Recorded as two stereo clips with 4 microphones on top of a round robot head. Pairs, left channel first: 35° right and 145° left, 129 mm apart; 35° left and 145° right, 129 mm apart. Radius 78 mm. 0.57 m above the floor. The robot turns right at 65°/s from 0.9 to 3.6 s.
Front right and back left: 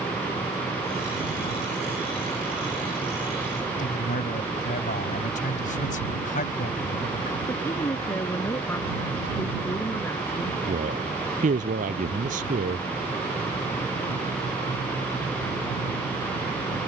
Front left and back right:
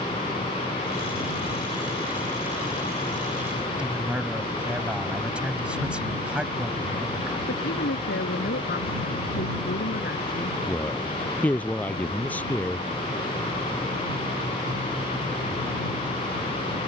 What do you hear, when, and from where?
3.8 s a man speaking: 60° right
7.5 s a woman speaking: 35° left
10.7 s a man speaking: 115° left